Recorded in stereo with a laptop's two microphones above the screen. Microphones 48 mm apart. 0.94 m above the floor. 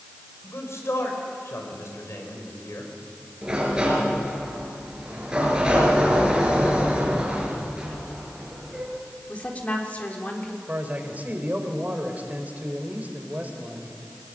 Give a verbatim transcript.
Good start, chuckled Mister Damon in his ear. With such masters, one can... As far as I can see, the open water extends to an east and west line.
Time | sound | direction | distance
0.4 | a man speaking | 70° left (ahead or behind) | 5 m
3.4 | a sliding door | 20° right (ahead or behind) | 4 m
9.3 | a woman speaking | 30° left (ahead or behind) | 3.5 m
10.7 | a man speaking | 35° right (ahead or behind) | 4 m